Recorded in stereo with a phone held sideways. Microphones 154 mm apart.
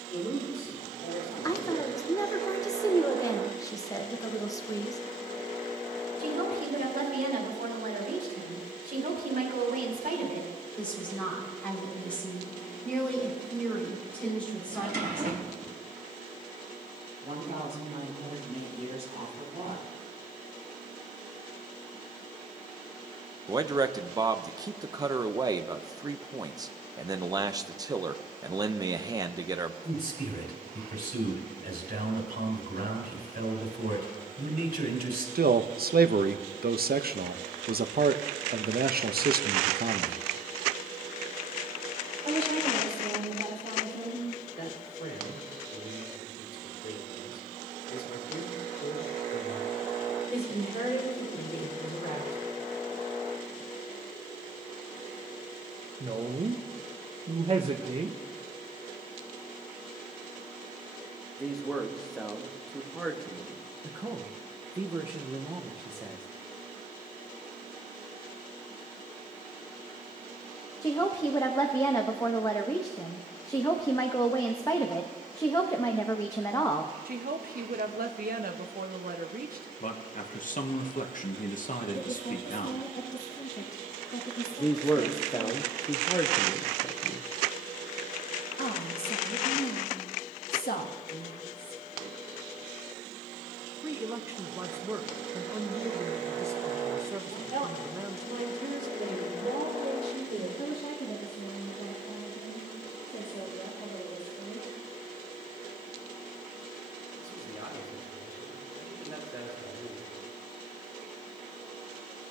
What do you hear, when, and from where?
0.1 s a man speaking: 35° left (ahead or behind), 2.5 m
1.4 s a woman speaking: 20° left (ahead or behind), 1.0 m
6.2 s a woman speaking: 70° right (ahead or behind), 5 m
10.8 s a woman speaking: 10° left (ahead or behind), 5 m
14.7 s a drawer: 75° right (ahead or behind), 1.9 m
17.2 s a woman speaking: 40° right (ahead or behind), 5 m
23.5 s a man speaking: 25° right (ahead or behind), 0.6 m
29.8 s a man speaking: 85° right, 3.5 m
35.4 s a man speaking: 80° right, 0.6 m
42.2 s a woman speaking: 40° right (ahead or behind), 3 m
44.6 s a man speaking: 75° left (ahead or behind), 2 m
50.3 s a woman speaking: 45° left (ahead or behind), 4.5 m
56.0 s a woman speaking: 40° right (ahead or behind), 0.7 m
61.4 s a man speaking: centre (ahead or behind), 1.1 m
63.8 s a man speaking: 15° right (ahead or behind), 0.8 m
70.8 s a woman speaking: 20° left (ahead or behind), 0.8 m
77.0 s a woman speaking: 70° right (ahead or behind), 0.9 m
79.8 s a man speaking: 60° left (ahead or behind), 0.8 m
81.9 s a woman speaking: 55° left (ahead or behind), 1.3 m
84.6 s a man speaking: 25° left (ahead or behind), 0.6 m
88.6 s a woman speaking: 80° left, 1.3 m
93.8 s a man speaking: 20° right (ahead or behind), 0.9 m
97.3 s a woman speaking: 60° right (ahead or behind), 4 m
100.6 s a woman speaking: 55° left (ahead or behind), 2 m
107.2 s a man speaking: 20° right (ahead or behind), 4.5 m